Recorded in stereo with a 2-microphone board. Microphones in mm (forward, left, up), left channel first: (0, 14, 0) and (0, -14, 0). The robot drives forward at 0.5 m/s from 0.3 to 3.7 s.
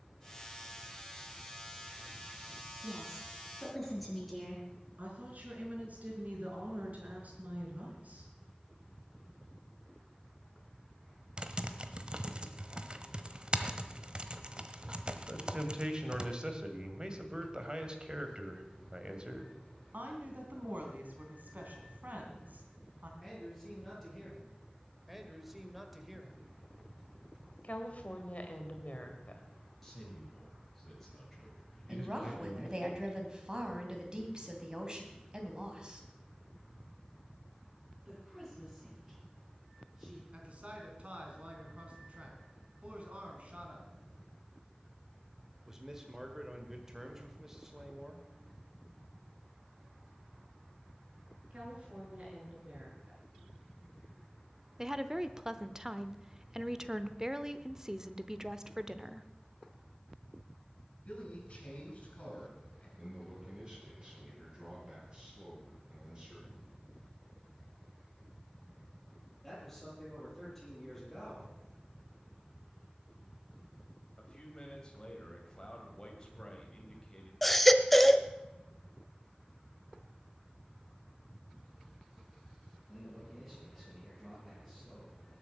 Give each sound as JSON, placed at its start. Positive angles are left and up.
{"t": 2.8, "sound": "a woman speaking", "side_deg": 5, "distance_m": 5.0}
{"t": 5.0, "sound": "a woman speaking", "side_deg": -60, "distance_m": 5.0}
{"t": 11.4, "sound": "typing on a keyboard", "side_deg": -35, "distance_m": 1.0}
{"t": 15.3, "sound": "a man speaking", "side_deg": -30, "distance_m": 1.9}
{"t": 19.9, "sound": "a woman speaking", "side_deg": -70, "distance_m": 3.0}
{"t": 23.2, "sound": "a man speaking", "side_deg": 0, "distance_m": 8.0}
{"t": 25.1, "sound": "a man speaking", "side_deg": -5, "distance_m": 1.8}
{"t": 27.6, "sound": "a woman speaking", "side_deg": 55, "distance_m": 2.0}
{"t": 29.8, "sound": "a man speaking", "side_deg": 10, "distance_m": 7.0}
{"t": 31.9, "sound": "a woman speaking", "side_deg": -30, "distance_m": 3.0}
{"t": 38.0, "sound": "a woman speaking", "side_deg": -10, "distance_m": 8.0}
{"t": 40.3, "sound": "a man speaking", "side_deg": -45, "distance_m": 3.5}
{"t": 45.7, "sound": "a man speaking", "side_deg": -15, "distance_m": 1.4}
{"t": 51.5, "sound": "a woman speaking", "side_deg": -45, "distance_m": 7.0}
{"t": 54.8, "sound": "a woman speaking", "side_deg": -20, "distance_m": 0.8}
{"t": 61.0, "sound": "a man speaking", "side_deg": 45, "distance_m": 5.5}
{"t": 63.0, "sound": "a man speaking", "side_deg": -25, "distance_m": 10.0}
{"t": 69.4, "sound": "a man speaking", "side_deg": 0, "distance_m": 9.5}
{"t": 74.2, "sound": "a man speaking", "side_deg": 25, "distance_m": 2.5}
{"t": 77.4, "sound": "a baby crying", "side_deg": 5, "distance_m": 0.7}
{"t": 82.9, "sound": "a man speaking", "side_deg": 0, "distance_m": 9.0}